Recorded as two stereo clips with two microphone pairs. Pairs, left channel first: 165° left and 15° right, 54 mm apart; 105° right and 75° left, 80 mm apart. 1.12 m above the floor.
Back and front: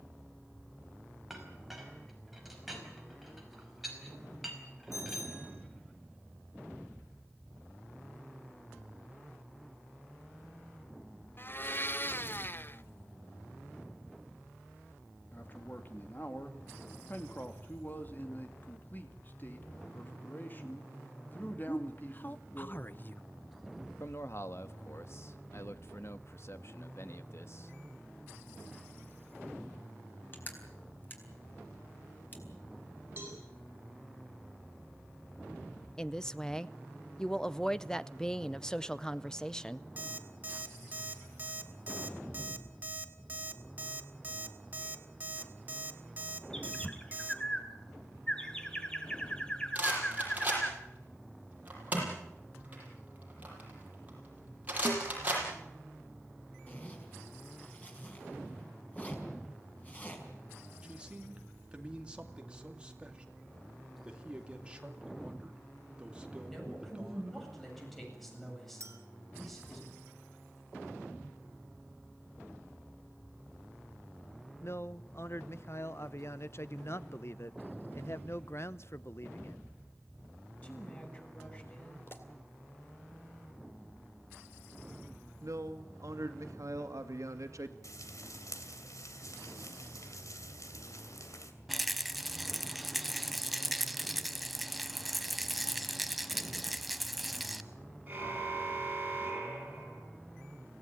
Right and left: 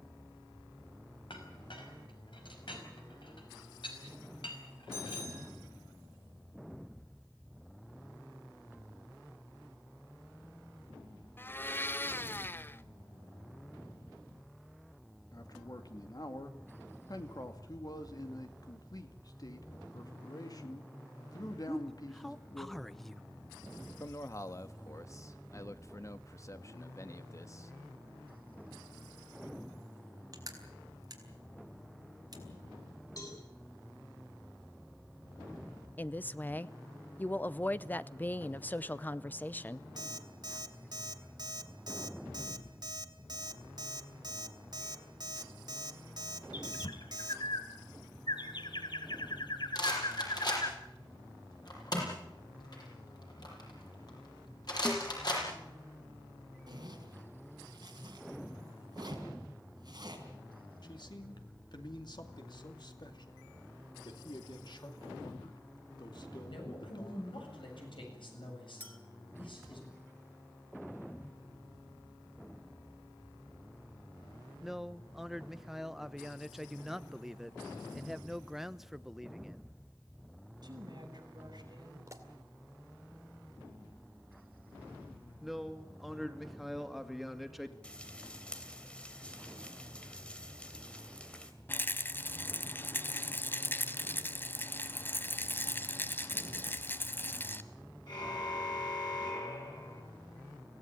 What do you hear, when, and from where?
1.3 s a clink: 100° right, 5 m
4.9 s a bicycle bell: 170° right, 9 m
11.4 s a blender: 160° right, 0.6 m
15.3 s a man speaking: 140° right, 2.5 m
21.7 s a man speaking: 170° left, 0.8 m
24.0 s a man speaking: 155° right, 1.3 m
30.3 s crushing: 115° left, 4 m
33.2 s a cowbell: 60° right, 8 m
36.0 s a woman speaking: 135° right, 0.6 m
40.0 s an alarm clock: 45° left, 1.5 m
46.5 s a bird: 120° right, 1.9 m
49.8 s a rattle: 75° right, 7 m
54.9 s a snare drum: 30° right, 1.2 m
56.7 s a zipper: 110° left, 4.5 m
60.8 s a man speaking: 85° right, 2.5 m
66.4 s a woman speaking: 105° right, 8 m
68.8 s a clink: 40° right, 2.5 m
74.6 s a man speaking: 160° left, 0.8 m
80.6 s a woman speaking: 105° left, 5.5 m
82.1 s a pop: 125° left, 2.5 m
85.4 s a man speaking: 15° right, 2 m
87.8 s frying: 175° left, 2.5 m
91.7 s a rattle: 100° right, 1.0 m
98.1 s a car horn: 75° right, 9 m